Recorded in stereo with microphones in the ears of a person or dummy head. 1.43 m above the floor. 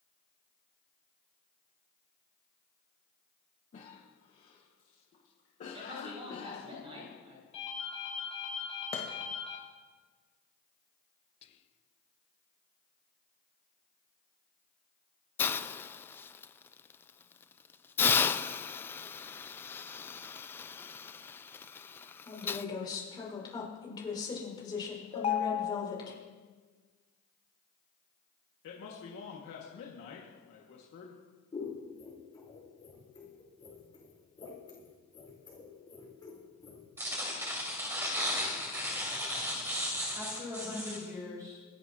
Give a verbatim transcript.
It must be long past midnight. And Diego struggled up into a sitting position on the red velvet cake. It must be long past midnight, I whispered. After a hundred years,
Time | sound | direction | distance
3.7 | a cough | 45° left (ahead or behind) | 1.8 m
5.7 | a man speaking | 30° right (ahead or behind) | 7 m
7.5 | a ringtone | 40° left (ahead or behind) | 5 m
8.9 | a clap | 35° left (ahead or behind) | 2 m
11.4 | whispering | 30° left (ahead or behind) | 1.1 m
15.4 | a hiss | 10° left (ahead or behind) | 0.6 m
22.2 | a woman speaking | 20° left (ahead or behind) | 6 m
25.1 | a ringtone | 35° left (ahead or behind) | 0.9 m
28.6 | a man speaking | 75° left (ahead or behind) | 2 m
31.5 | scissors | 25° left (ahead or behind) | 4.5 m
37.0 | tearing paper | 5° right (ahead or behind) | 1.8 m
40.1 | a woman speaking | 15° right (ahead or behind) | 8 m